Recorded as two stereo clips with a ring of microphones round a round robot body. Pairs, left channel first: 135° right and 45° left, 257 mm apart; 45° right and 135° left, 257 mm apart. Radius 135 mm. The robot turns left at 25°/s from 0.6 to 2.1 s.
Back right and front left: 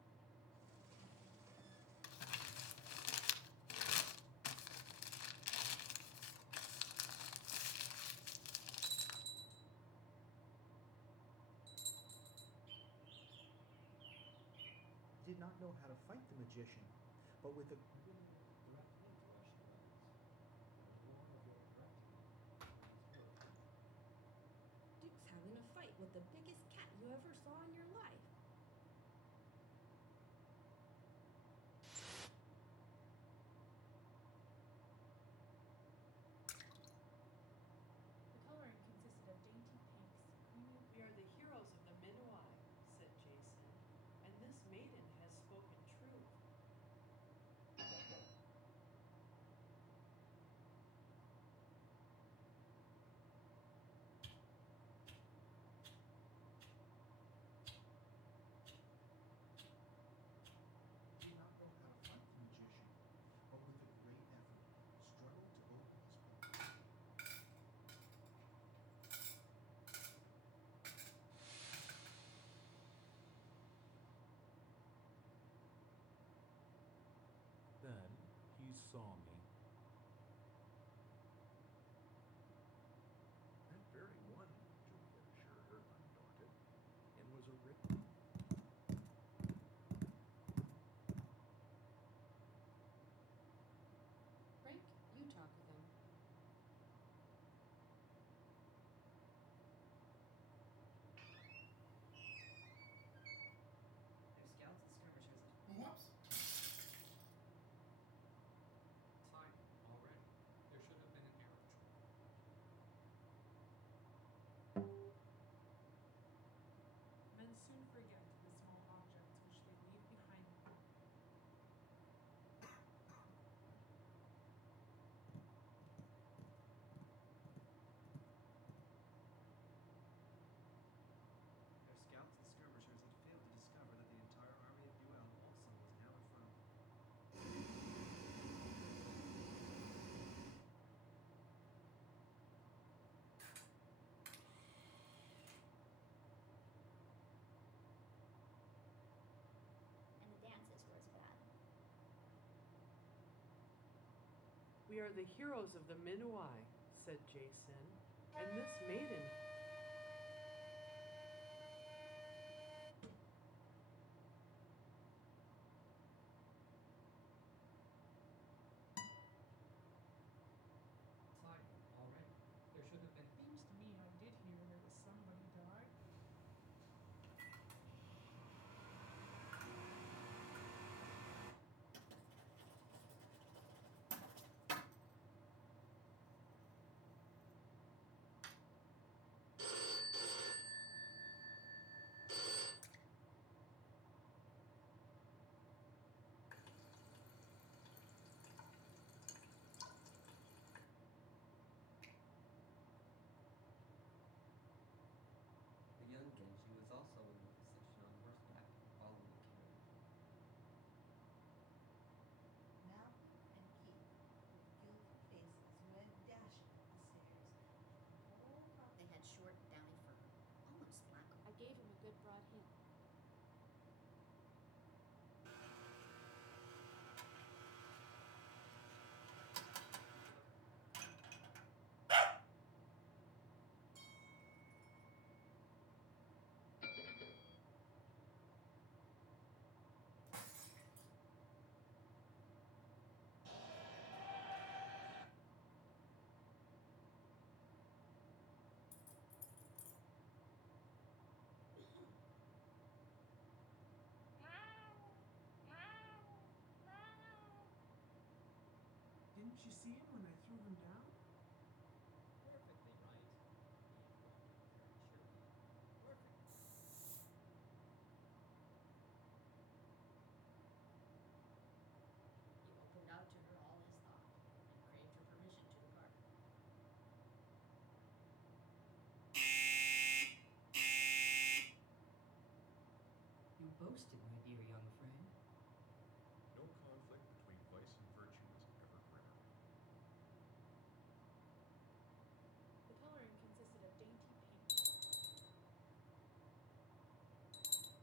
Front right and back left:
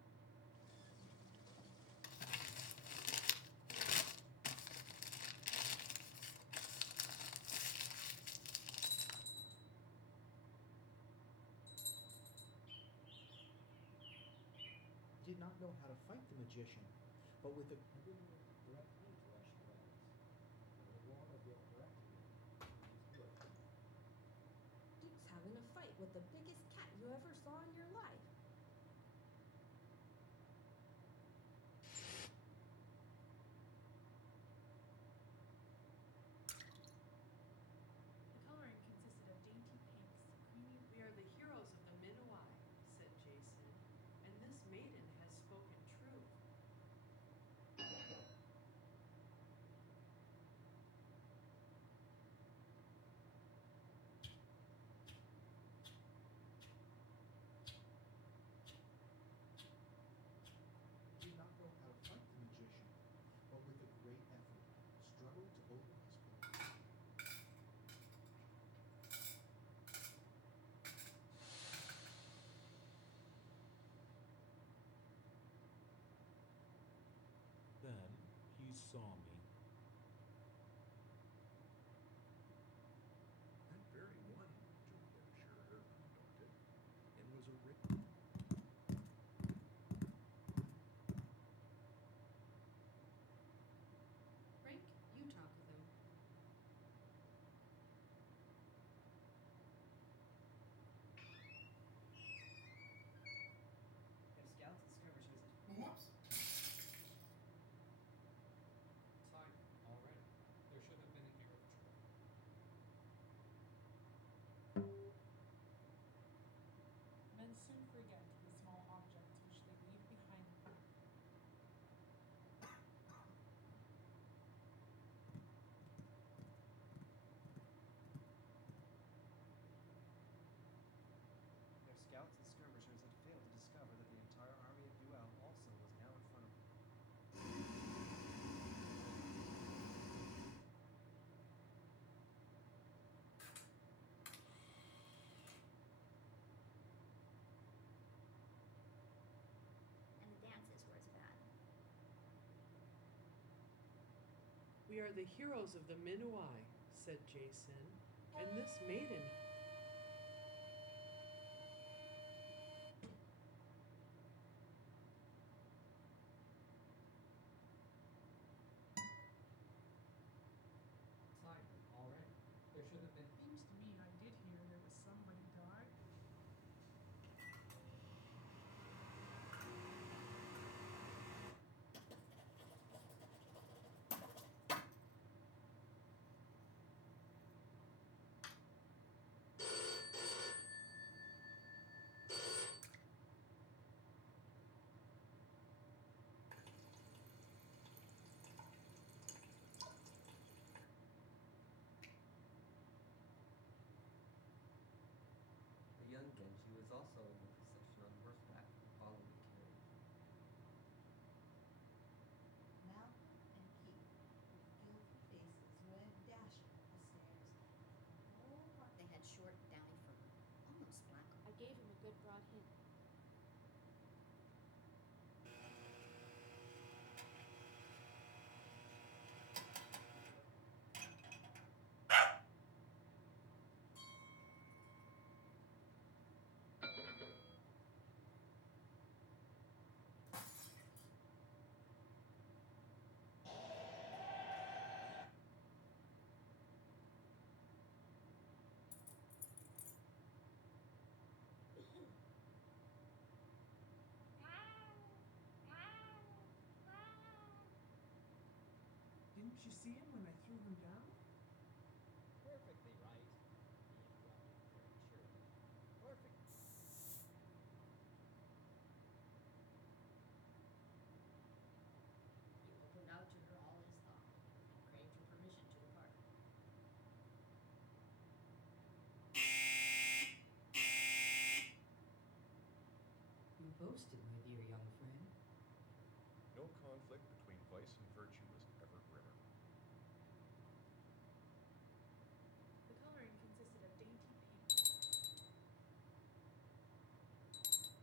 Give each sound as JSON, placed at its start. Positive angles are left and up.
{"t": 2.0, "sound": "crumpling", "azimuth_deg": -105, "distance_m": 0.7}
{"t": 8.8, "sound": "a bell", "azimuth_deg": 35, "distance_m": 5.0}
{"t": 12.7, "sound": "a bird", "azimuth_deg": 40, "distance_m": 2.5}
{"t": 15.2, "sound": "a man speaking", "azimuth_deg": -15, "distance_m": 0.9}
{"t": 17.9, "sound": "a man speaking", "azimuth_deg": 15, "distance_m": 9.0}
{"t": 22.6, "sound": "a squeak", "azimuth_deg": 35, "distance_m": 2.0}
{"t": 25.0, "sound": "a woman speaking", "azimuth_deg": 20, "distance_m": 1.2}
{"t": 31.8, "sound": "dripping", "azimuth_deg": -45, "distance_m": 0.6}
{"t": 36.5, "sound": "a splash", "azimuth_deg": -160, "distance_m": 1.1}
{"t": 38.3, "sound": "a woman speaking", "azimuth_deg": -30, "distance_m": 2.0}
{"t": 40.9, "sound": "a woman speaking", "azimuth_deg": -75, "distance_m": 2.5}
{"t": 47.8, "sound": "a bell", "azimuth_deg": 50, "distance_m": 5.5}
{"t": 54.2, "sound": "a whoosh", "azimuth_deg": 30, "distance_m": 2.5}
{"t": 61.2, "sound": "a man speaking", "azimuth_deg": 30, "distance_m": 9.5}
{"t": 66.4, "sound": "dishes clattering", "azimuth_deg": 90, "distance_m": 1.4}
{"t": 71.3, "sound": "breathing", "azimuth_deg": 30, "distance_m": 7.5}
{"t": 77.8, "sound": "a man speaking", "azimuth_deg": -30, "distance_m": 0.9}
{"t": 83.7, "sound": "a man speaking", "azimuth_deg": 145, "distance_m": 1.4}
{"t": 87.8, "sound": "tapping", "azimuth_deg": -5, "distance_m": 1.0}
{"t": 94.6, "sound": "a woman speaking", "azimuth_deg": 115, "distance_m": 2.0}
{"t": 101.2, "sound": "a squeak", "azimuth_deg": 5, "distance_m": 2.5}
{"t": 104.3, "sound": "a man speaking", "azimuth_deg": 15, "distance_m": 7.0}
{"t": 105.7, "sound": "breaking glass", "azimuth_deg": 80, "distance_m": 2.5}
{"t": 109.2, "sound": "a man speaking", "azimuth_deg": 65, "distance_m": 3.0}
{"t": 114.8, "sound": "a guitar", "azimuth_deg": -35, "distance_m": 1.0}
{"t": 117.3, "sound": "a woman speaking", "azimuth_deg": -160, "distance_m": 1.9}
{"t": 120.7, "sound": "knocking", "azimuth_deg": 60, "distance_m": 3.5}
{"t": 122.6, "sound": "a cough", "azimuth_deg": -115, "distance_m": 2.5}
{"t": 125.3, "sound": "tapping", "azimuth_deg": -70, "distance_m": 1.5}
{"t": 131.8, "sound": "a man speaking", "azimuth_deg": -115, "distance_m": 1.8}
{"t": 137.3, "sound": "boiling", "azimuth_deg": -10, "distance_m": 3.5}
{"t": 143.4, "sound": "a camera shutter", "azimuth_deg": -5, "distance_m": 3.5}
{"t": 150.2, "sound": "a woman speaking", "azimuth_deg": -15, "distance_m": 1.8}
{"t": 154.9, "sound": "a woman speaking", "azimuth_deg": 145, "distance_m": 1.0}
{"t": 158.3, "sound": "a flute", "azimuth_deg": 135, "distance_m": 0.6}
{"t": 163.0, "sound": "a thud", "azimuth_deg": 75, "distance_m": 1.9}
{"t": 169.0, "sound": "a guitar", "azimuth_deg": -170, "distance_m": 0.8}
{"t": 171.3, "sound": "a man speaking", "azimuth_deg": 30, "distance_m": 5.5}
{"t": 173.4, "sound": "a woman speaking", "azimuth_deg": -15, "distance_m": 1.9}
{"t": 176.0, "sound": "a microwave", "azimuth_deg": 55, "distance_m": 3.5}
{"t": 181.9, "sound": "writing", "azimuth_deg": 25, "distance_m": 9.5}
{"t": 184.1, "sound": "a dropped coin", "azimuth_deg": -5, "distance_m": 1.0}
{"t": 189.6, "sound": "a phone ringing", "azimuth_deg": 35, "distance_m": 4.0}
{"t": 192.8, "sound": "a splash", "azimuth_deg": 150, "distance_m": 1.7}
{"t": 196.5, "sound": "a running tap", "azimuth_deg": -160, "distance_m": 1.6}
{"t": 202.0, "sound": "a finger snap", "azimuth_deg": -5, "distance_m": 3.5}
{"t": 206.0, "sound": "a man speaking", "azimuth_deg": -5, "distance_m": 3.5}
{"t": 212.8, "sound": "a woman speaking", "azimuth_deg": 30, "distance_m": 6.0}
{"t": 219.0, "sound": "a woman speaking", "azimuth_deg": 5, "distance_m": 1.9}
{"t": 221.4, "sound": "a woman speaking", "azimuth_deg": 90, "distance_m": 1.0}
{"t": 225.4, "sound": "a blender", "azimuth_deg": 75, "distance_m": 0.9}
{"t": 232.1, "sound": "a dog barking", "azimuth_deg": 115, "distance_m": 0.9}
{"t": 233.9, "sound": "a bell", "azimuth_deg": 40, "distance_m": 8.5}
{"t": 236.8, "sound": "a bell", "azimuth_deg": -150, "distance_m": 0.8}
{"t": 240.3, "sound": "breaking glass", "azimuth_deg": 30, "distance_m": 6.0}
{"t": 243.4, "sound": "a shout", "azimuth_deg": 20, "distance_m": 9.5}
{"t": 248.9, "sound": "keys jangling", "azimuth_deg": -95, "distance_m": 3.0}
{"t": 251.8, "sound": "a cough", "azimuth_deg": 15, "distance_m": 9.5}
{"t": 254.4, "sound": "a cat meowing", "azimuth_deg": 135, "distance_m": 1.4}
{"t": 259.4, "sound": "a woman speaking", "azimuth_deg": 10, "distance_m": 3.5}
{"t": 262.4, "sound": "a man speaking", "azimuth_deg": -120, "distance_m": 1.6}
{"t": 266.5, "sound": "a hiss", "azimuth_deg": 20, "distance_m": 6.5}
{"t": 272.6, "sound": "a man speaking", "azimuth_deg": 5, "distance_m": 4.5}
{"t": 279.3, "sound": "an alarm", "azimuth_deg": 40, "distance_m": 2.0}
{"t": 283.6, "sound": "a man speaking", "azimuth_deg": 60, "distance_m": 3.0}
{"t": 286.5, "sound": "a man speaking", "azimuth_deg": -130, "distance_m": 1.4}
{"t": 292.9, "sound": "a woman speaking", "azimuth_deg": 105, "distance_m": 1.4}
{"t": 294.7, "sound": "a bell", "azimuth_deg": -85, "distance_m": 1.0}